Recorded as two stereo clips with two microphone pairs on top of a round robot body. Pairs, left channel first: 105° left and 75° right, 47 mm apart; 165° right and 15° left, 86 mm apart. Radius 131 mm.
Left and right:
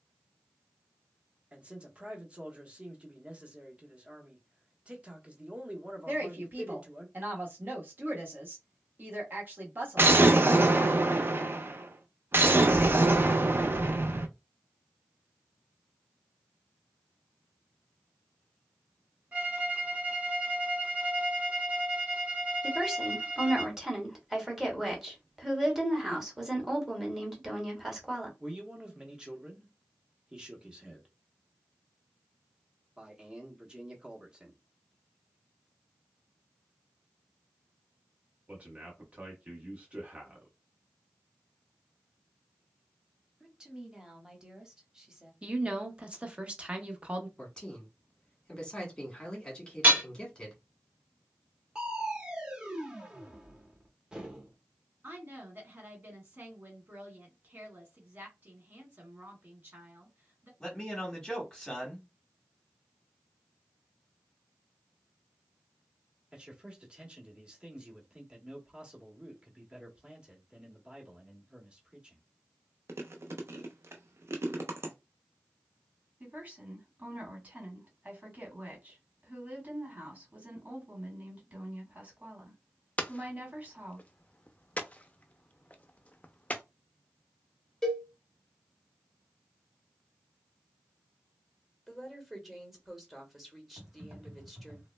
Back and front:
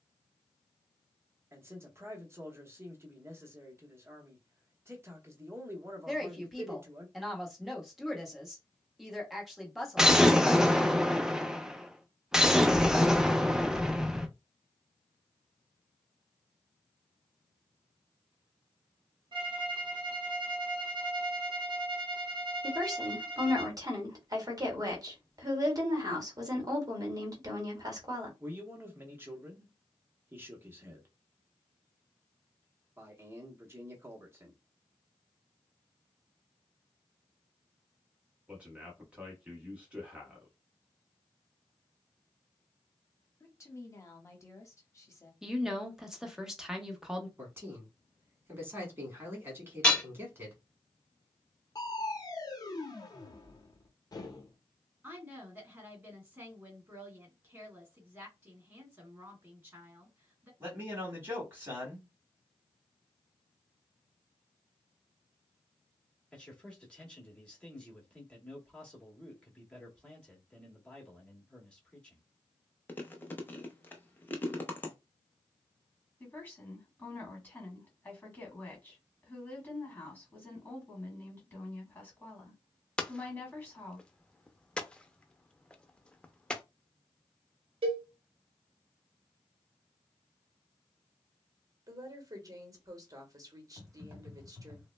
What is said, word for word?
And since a private soldier seems to be necessary to this army, TikTok is the only one of our very few people, and almost no stewardesses, either actually bustle. The person, owner or tenant, I forget which, who lived in the house was an old woman named Doña Pascuala. Were you one of many children? He shook his head. By Anne Virginia Culbertson. What an appetite you used to have. Good to me now, my dearest, she said. You know, that's the first time you've called me. fourteen. And besides being highly educated and gifted, I know that had I been a sanguine, brilliant, careless, exacting, handsome, romping child... Let me in on the joke, son. At your first attention to these things, you would think that no possible root could be better planted than in the Bible and in earnest preaching. The person, owner or tenant, I forget which, who lived in the house was an old woman named Doña Pascuala, whom I never saw. The letter for Jane's post office reached the end of its journey.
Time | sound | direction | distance
1.5 | a man speaking | 35° right | 1.0 m
6.1 | a woman speaking | 80° right | 1.1 m
10.0 | an explosion | 75° right | 0.5 m
19.3 | a violin | 20° right | 0.7 m
22.6 | a woman speaking | straight ahead | 1.3 m
28.4 | a man speaking | 35° right | 0.9 m
33.0 | a man speaking | 30° right | 0.9 m
38.5 | a man speaking | 60° right | 1.1 m
43.4 | a woman speaking | 150° right | 1.2 m
45.4 | a woman speaking | 80° right | 0.8 m
47.4 | a man speaking | 50° left | 1.4 m
49.8 | hammering | 105° right | 1.3 m
51.8 | crushing | 150° right | 0.8 m
55.0 | a woman speaking | 50° right | 1.9 m
60.6 | a man speaking | 40° left | 1.4 m
66.3 | a man speaking | 115° right | 1.4 m
72.9 | chewing | 100° right | 0.6 m
76.2 | a woman speaking | 120° right | 1.8 m
83.0 | hammering | 135° left | 0.6 m
87.8 | a cowbell | 20° left | 0.6 m
91.9 | a woman speaking | 5° left | 1.2 m
93.8 | typing on a keyboard | 45° right | 1.7 m